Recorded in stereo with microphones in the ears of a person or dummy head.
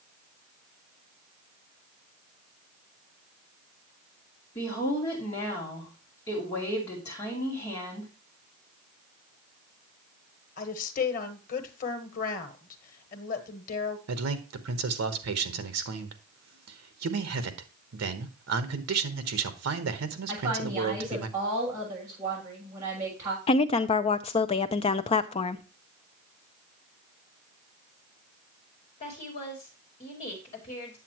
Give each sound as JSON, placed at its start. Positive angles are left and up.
{"t": 4.5, "sound": "a woman speaking", "side_deg": 25, "distance_m": 2.5}
{"t": 10.6, "sound": "a woman speaking", "side_deg": 50, "distance_m": 1.3}
{"t": 14.1, "sound": "a man speaking", "side_deg": -70, "distance_m": 1.1}
{"t": 20.3, "sound": "a woman speaking", "side_deg": -10, "distance_m": 6.5}
{"t": 23.5, "sound": "a woman speaking", "side_deg": 35, "distance_m": 0.5}
{"t": 29.0, "sound": "a woman speaking", "side_deg": 40, "distance_m": 2.5}